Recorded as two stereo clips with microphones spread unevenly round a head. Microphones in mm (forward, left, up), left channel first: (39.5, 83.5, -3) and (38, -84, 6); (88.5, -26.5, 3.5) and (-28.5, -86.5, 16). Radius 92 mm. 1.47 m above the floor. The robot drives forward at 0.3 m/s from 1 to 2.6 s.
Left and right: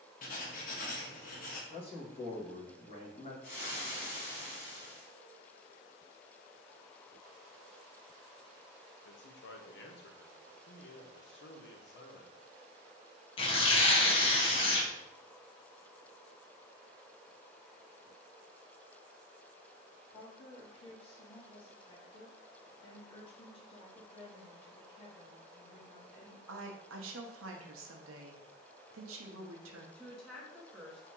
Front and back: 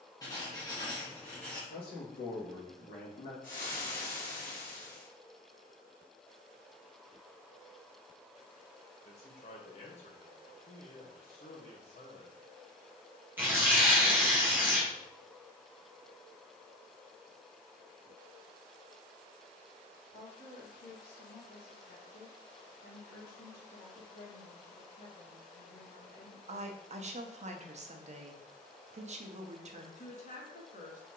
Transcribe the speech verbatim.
Pressing forward ran met Vincent tried to answer, but he had surely silent. Parker appeared somewhat dissatisfied and urged him to talk with Reginald or Kevin if he would have any. I, I shall find her someday. Then she will return to attack them first.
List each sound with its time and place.
0.2 s writing: 95° left, 0.9 m; by 1.6 s 110° left, 0.9 m
1.7 s a man speaking: 30° left, 1.7 m; by 3.3 s 35° left, 1.5 m
3.4 s frying: 65° left, 2.5 m
9.1 s a man speaking: 75° left, 0.9 m
13.4 s tearing paper: 140° left, 0.7 m
20.1 s a woman speaking: 30° left, 2 m
26.5 s a woman speaking: 115° right, 0.8 m
29.9 s a woman speaking: 5° left, 2 m